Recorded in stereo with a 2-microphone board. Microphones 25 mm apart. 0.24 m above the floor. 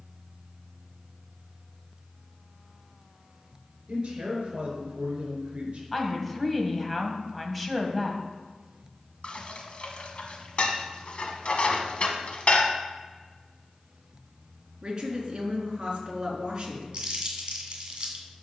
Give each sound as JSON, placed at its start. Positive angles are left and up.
{"t": 3.9, "sound": "a woman speaking", "side_deg": -45, "distance_m": 4.5}
{"t": 5.9, "sound": "a woman speaking", "side_deg": 5, "distance_m": 1.4}
{"t": 9.2, "sound": "dishes clattering", "side_deg": 50, "distance_m": 1.1}
{"t": 14.8, "sound": "a woman speaking", "side_deg": -35, "distance_m": 3.0}
{"t": 16.9, "sound": "crumpling", "side_deg": -40, "distance_m": 2.0}